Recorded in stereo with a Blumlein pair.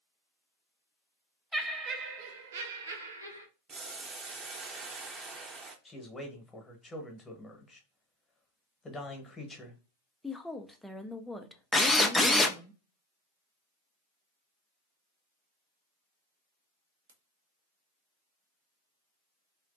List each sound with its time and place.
1.5 s laughter: 5° right, 0.7 m; by 3.5 s 75° right, 1.4 m
3.7 s boiling: 25° right, 0.8 m
5.8 s a man speaking: 10° left, 1.2 m
10.2 s a woman speaking: 5° left, 0.6 m
11.7 s a drill: 10° left, 0.5 m
17.1 s a ringtone: 65° right, 0.8 m